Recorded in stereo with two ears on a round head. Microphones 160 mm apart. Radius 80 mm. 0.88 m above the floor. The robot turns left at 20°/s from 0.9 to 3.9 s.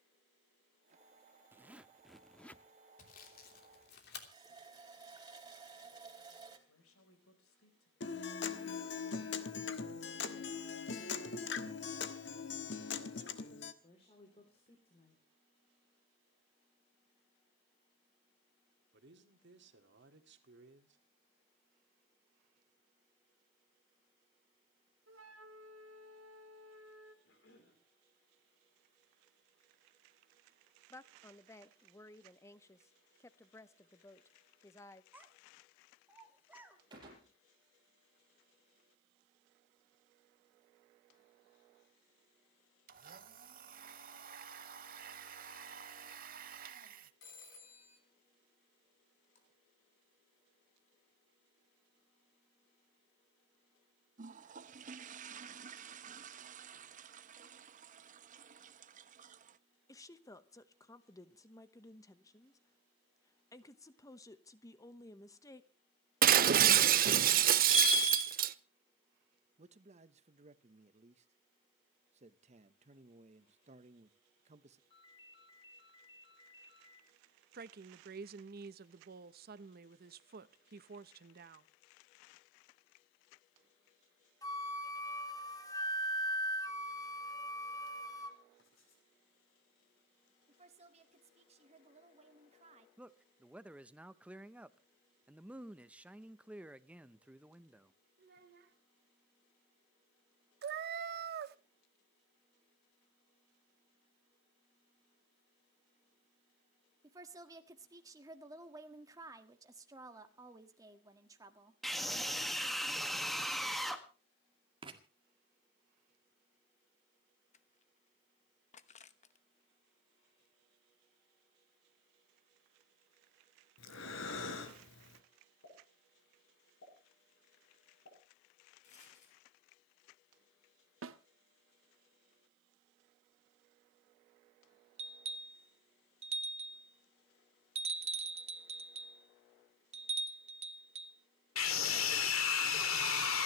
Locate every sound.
1.5 s a zipper: 10° right (ahead or behind), 0.7 m; by 2.7 s 10° left (ahead or behind), 0.7 m
3.0 s sawing: 45° left (ahead or behind), 3 m; by 4.2 s 60° left (ahead or behind), 3 m
4.3 s a running tap: 20° right (ahead or behind), 3 m
6.7 s a woman speaking: 85° left, 4 m
8.0 s a guitar: 60° left (ahead or behind), 1.4 m
13.8 s a woman speaking: 30° left (ahead or behind), 3 m
18.9 s a man speaking: 65° right (ahead or behind), 2.0 m
25.1 s a flute: 75° right (ahead or behind), 2.5 m
27.2 s a cough: 60° left (ahead or behind), 3.5 m
30.9 s a woman speaking: 15° left (ahead or behind), 0.8 m
35.1 s a child speaking: 10° right (ahead or behind), 2.5 m
36.9 s a gunshot: 25° right (ahead or behind), 6.5 m
42.9 s a blender: 45° right (ahead or behind), 0.9 m
47.2 s a phone ringing: 80° left, 4 m
49.4 s a splash: 40° left (ahead or behind), 4 m
54.2 s a toilet flushing: 40° right (ahead or behind), 0.7 m
59.9 s a woman speaking: 20° left (ahead or behind), 1.0 m
66.2 s breaking glass: 50° right (ahead or behind), 0.7 m
67.7 s a bell: 35° right (ahead or behind), 9 m
69.6 s a man speaking: 35° right (ahead or behind), 0.9 m
74.9 s a ringtone: 25° left (ahead or behind), 4.5 m
77.5 s a woman speaking: 50° right (ahead or behind), 0.7 m
84.4 s a flute: 20° left (ahead or behind), 1.5 m
88.6 s writing: 75° left (ahead or behind), 6.5 m
90.5 s a woman speaking: 35° right (ahead or behind), 1.3 m
93.0 s a man speaking: 5° right (ahead or behind), 0.6 m
98.2 s a child speaking: 55° right (ahead or behind), 2.5 m
100.6 s a cat meowing: 55° right (ahead or behind), 0.5 m
107.0 s a woman speaking: 20° right (ahead or behind), 1.6 m
111.8 s a scream: centre (ahead or behind), 1.6 m
114.8 s writing: 25° right (ahead or behind), 1.8 m
117.5 s crushing: 40° left (ahead or behind), 1.0 m
123.8 s breathing: 75° left (ahead or behind), 2.5 m
125.6 s a pop: 80° left, 8.5 m
128.8 s a rattle: 40° left (ahead or behind), 8.5 m
131.0 s a snare drum: 80° right, 1.0 m
135.0 s a bell: 35° right (ahead or behind), 1.3 m
141.6 s a scream: 75° left (ahead or behind), 2.5 m